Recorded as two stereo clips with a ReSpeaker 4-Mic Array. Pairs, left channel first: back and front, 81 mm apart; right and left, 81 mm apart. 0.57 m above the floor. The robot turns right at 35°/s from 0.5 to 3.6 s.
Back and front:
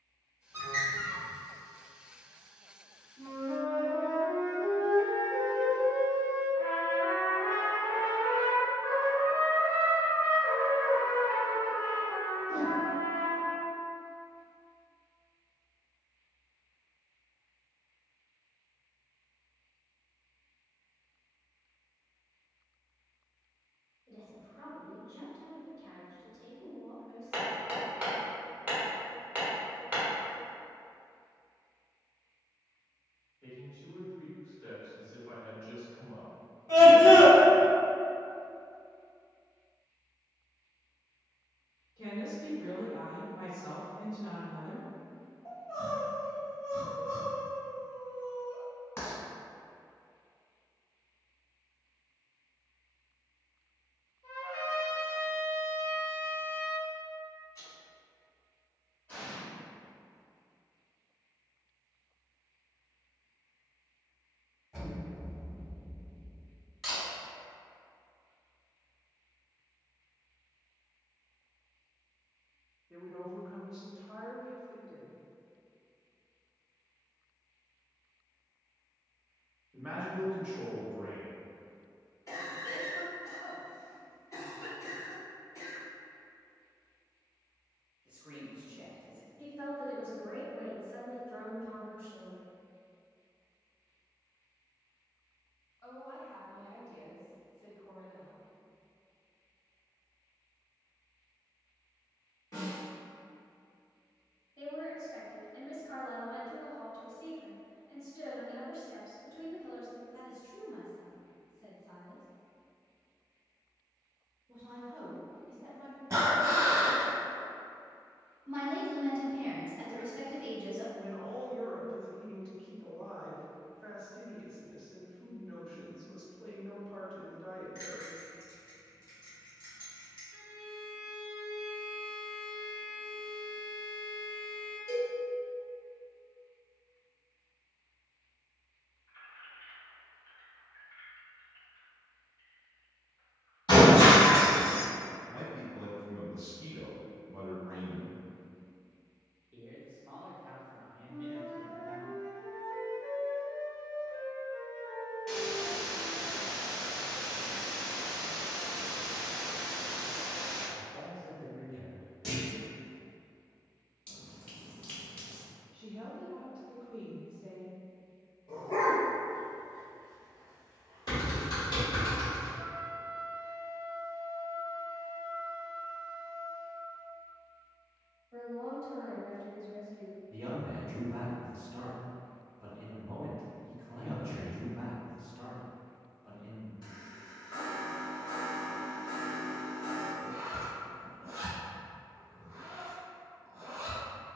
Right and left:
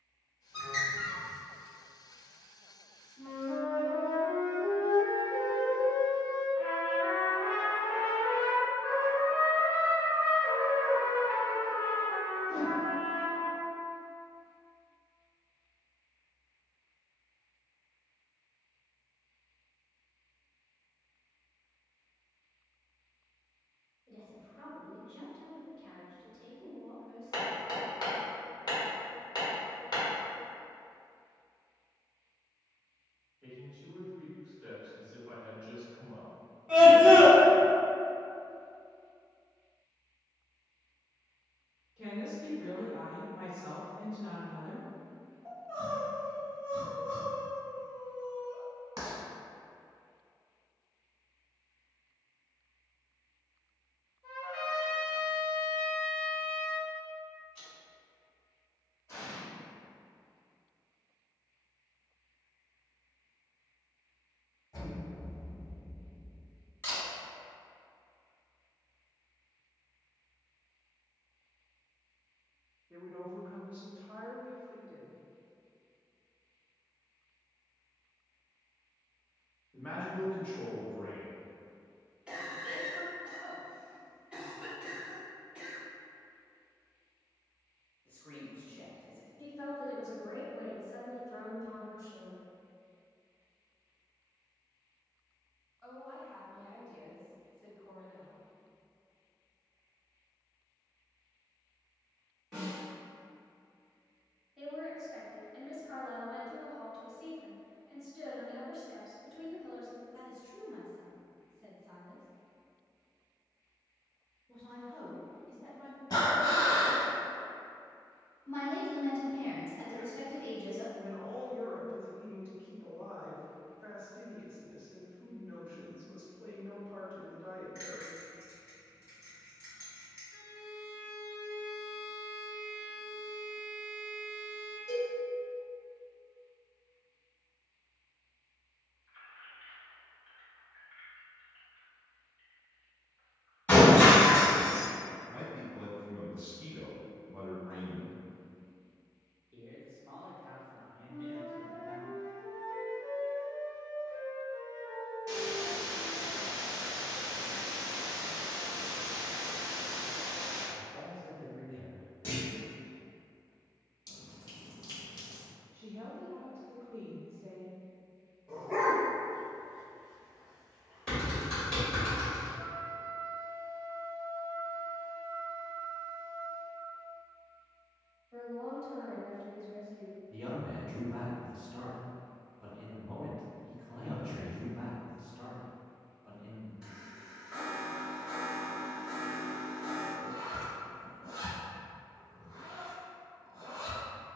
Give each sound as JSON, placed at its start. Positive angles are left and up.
{"t": 0.5, "sound": "a bird", "azimuth_deg": 50, "distance_m": 1.3}
{"t": 3.2, "sound": "a flute", "azimuth_deg": -100, "distance_m": 1.3}
{"t": 6.6, "sound": "a trumpet", "azimuth_deg": -175, "distance_m": 1.8}
{"t": 12.5, "sound": "a whoosh", "azimuth_deg": 15, "distance_m": 1.2}
{"t": 24.1, "sound": "a woman speaking", "azimuth_deg": -175, "distance_m": 1.9}
{"t": 27.3, "sound": "hammering", "azimuth_deg": -70, "distance_m": 1.0}
{"t": 33.4, "sound": "a man speaking", "azimuth_deg": 155, "distance_m": 1.5}
{"t": 36.7, "sound": "a scream", "azimuth_deg": 165, "distance_m": 1.5}
{"t": 42.0, "sound": "a woman speaking", "azimuth_deg": 170, "distance_m": 1.4}
{"t": 45.5, "sound": "crying", "azimuth_deg": -160, "distance_m": 1.7}
{"t": 49.0, "sound": "writing", "azimuth_deg": 125, "distance_m": 1.1}
{"t": 54.2, "sound": "a trumpet", "azimuth_deg": 165, "distance_m": 1.8}
{"t": 57.5, "sound": "a man speaking", "azimuth_deg": -165, "distance_m": 1.5}
{"t": 59.1, "sound": "an explosion", "azimuth_deg": -120, "distance_m": 1.3}
{"t": 64.7, "sound": "an explosion", "azimuth_deg": -85, "distance_m": 1.4}
{"t": 66.8, "sound": "a camera shutter", "azimuth_deg": -90, "distance_m": 1.4}
{"t": 72.9, "sound": "a woman speaking", "azimuth_deg": 75, "distance_m": 0.6}
{"t": 79.7, "sound": "a man speaking", "azimuth_deg": -55, "distance_m": 0.8}
{"t": 82.3, "sound": "a cough", "azimuth_deg": 165, "distance_m": 0.9}
{"t": 88.0, "sound": "a man speaking", "azimuth_deg": -60, "distance_m": 0.7}
{"t": 89.4, "sound": "a woman speaking", "azimuth_deg": -120, "distance_m": 1.3}
{"t": 95.8, "sound": "a woman speaking", "azimuth_deg": -165, "distance_m": 1.9}
{"t": 102.5, "sound": "a snare drum", "azimuth_deg": -175, "distance_m": 1.8}
{"t": 104.6, "sound": "a woman speaking", "azimuth_deg": 175, "distance_m": 1.2}
{"t": 110.1, "sound": "a woman speaking", "azimuth_deg": 140, "distance_m": 1.8}
{"t": 114.5, "sound": "a woman speaking", "azimuth_deg": -30, "distance_m": 0.8}
{"t": 116.1, "sound": "breathing", "azimuth_deg": -55, "distance_m": 0.7}
{"t": 118.5, "sound": "a woman speaking", "azimuth_deg": -60, "distance_m": 0.7}
{"t": 121.0, "sound": "a woman speaking", "azimuth_deg": 115, "distance_m": 0.9}
{"t": 127.8, "sound": "a bell", "azimuth_deg": 145, "distance_m": 1.6}
{"t": 130.3, "sound": "a violin", "azimuth_deg": 145, "distance_m": 1.5}
{"t": 134.9, "sound": "a cowbell", "azimuth_deg": -100, "distance_m": 1.3}
{"t": 139.1, "sound": "keys jangling", "azimuth_deg": 155, "distance_m": 1.1}
{"t": 143.7, "sound": "breaking glass", "azimuth_deg": -165, "distance_m": 1.7}
{"t": 145.3, "sound": "a man speaking", "azimuth_deg": 40, "distance_m": 1.0}
{"t": 149.5, "sound": "a man speaking", "azimuth_deg": 50, "distance_m": 0.7}
{"t": 151.1, "sound": "a flute", "azimuth_deg": -140, "distance_m": 1.5}
{"t": 155.3, "sound": "a hiss", "azimuth_deg": 95, "distance_m": 0.7}
{"t": 160.8, "sound": "a man speaking", "azimuth_deg": -170, "distance_m": 1.9}
{"t": 162.2, "sound": "a clunk", "azimuth_deg": -105, "distance_m": 1.2}
{"t": 164.1, "sound": "dripping", "azimuth_deg": -105, "distance_m": 0.9}
{"t": 165.7, "sound": "a woman speaking", "azimuth_deg": 60, "distance_m": 0.6}
{"t": 168.5, "sound": "a dog barking", "azimuth_deg": 170, "distance_m": 0.9}
{"t": 171.1, "sound": "typing on a keyboard", "azimuth_deg": -170, "distance_m": 1.5}
{"t": 172.6, "sound": "a flute", "azimuth_deg": -40, "distance_m": 0.6}
{"t": 178.3, "sound": "a woman speaking", "azimuth_deg": 40, "distance_m": 0.9}
{"t": 180.3, "sound": "a man speaking", "azimuth_deg": 15, "distance_m": 0.6}
{"t": 183.9, "sound": "a man speaking", "azimuth_deg": 115, "distance_m": 0.8}
{"t": 186.8, "sound": "a chime", "azimuth_deg": 170, "distance_m": 1.3}
{"t": 190.2, "sound": "a zipper", "azimuth_deg": -55, "distance_m": 0.8}